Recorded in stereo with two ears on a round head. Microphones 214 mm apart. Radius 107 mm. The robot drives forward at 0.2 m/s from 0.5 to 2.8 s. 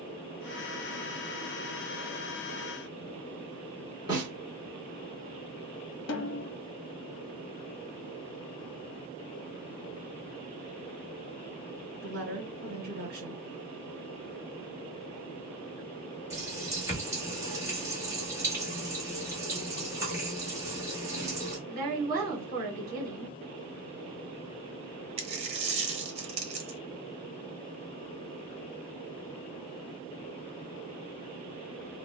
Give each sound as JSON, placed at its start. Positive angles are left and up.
{"t": 4.1, "sound": "a snare drum", "side_deg": -20, "distance_m": 2.5}
{"t": 6.1, "sound": "a snare drum", "side_deg": 55, "distance_m": 0.5}
{"t": 12.0, "sound": "a woman speaking", "side_deg": -45, "distance_m": 2.0}
{"t": 16.3, "sound": "a running tap", "side_deg": -15, "distance_m": 1.6}
{"t": 21.7, "sound": "a woman speaking", "side_deg": -35, "distance_m": 2.5}
{"t": 25.2, "sound": "a dropped coin", "side_deg": -25, "distance_m": 0.6}